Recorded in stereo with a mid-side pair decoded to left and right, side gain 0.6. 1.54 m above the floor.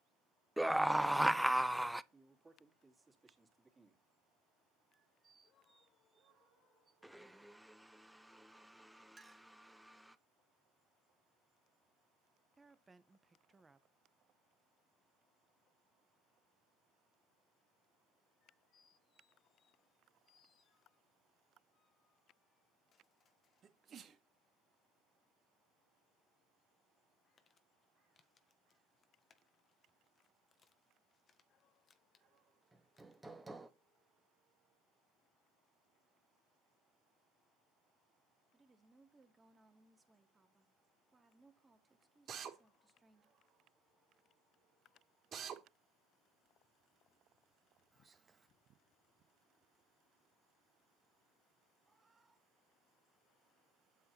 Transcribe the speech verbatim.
Ah. He reported his suspicions to the king. Sarah bent and picked her up. No good going on in this way, Papa. For I have no call to excuse myself to strangers.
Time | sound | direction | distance
0.6 | a scream | straight ahead | 0.8 m
2.1 | a man speaking | 15° right | 3.5 m
4.9 | a squeak | 25° right | 1.7 m
7.0 | a blender | straight ahead | 1.0 m
9.2 | a clink | 15° right | 2.5 m
12.6 | a woman speaking | 15° right | 1.2 m
18.4 | a squeak | 45° left | 1.8 m
23.6 | a sneeze | 40° right | 2.5 m
27.4 | crumpling | 40° left | 1.5 m
32.7 | hammering | 10° right | 2 m
38.5 | a woman speaking | 15° right | 3 m
42.3 | a drill | 45° right | 3.5 m
47.9 | whispering | 20° right | 1.9 m
51.8 | a cat meowing | 15° right | 4 m